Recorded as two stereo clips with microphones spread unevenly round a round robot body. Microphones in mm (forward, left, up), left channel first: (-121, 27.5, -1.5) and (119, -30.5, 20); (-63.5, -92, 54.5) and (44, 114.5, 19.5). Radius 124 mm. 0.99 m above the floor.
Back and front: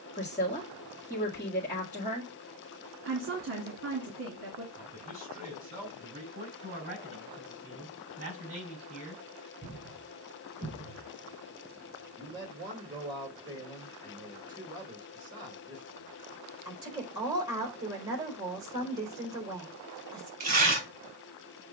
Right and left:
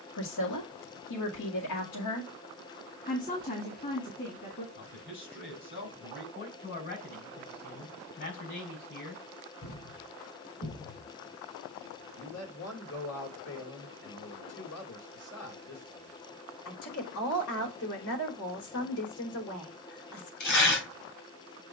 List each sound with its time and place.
0.1 s a woman speaking: 115° right, 1.9 m
3.0 s a woman speaking: 60° right, 2.5 m
4.8 s a man speaking: 70° right, 5.5 m
6.3 s a man speaking: 75° right, 6 m
9.6 s a thud: 85° right, 5 m
12.2 s a man speaking: 90° right, 3.5 m
16.6 s a woman speaking: 90° right, 4 m
20.4 s tearing paper: 70° right, 3.5 m